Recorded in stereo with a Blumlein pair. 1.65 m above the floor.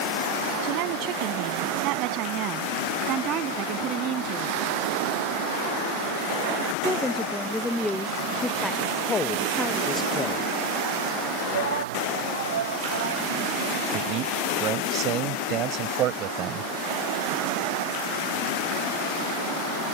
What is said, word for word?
She has a trick in him, that much I know. I'm darned if I can put an end to it. Sir Winterbourne was amused, perplexed, cold, tired as crow. To eat, drink, sing, dance, and flirt with them.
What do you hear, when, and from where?
0.6 s a woman speaking: 45° right; by 4.6 s 30° right
6.8 s a woman speaking: 5° left
8.8 s a woman speaking: 15° left
11.5 s a shout: 65° right
13.9 s a man speaking: 35° right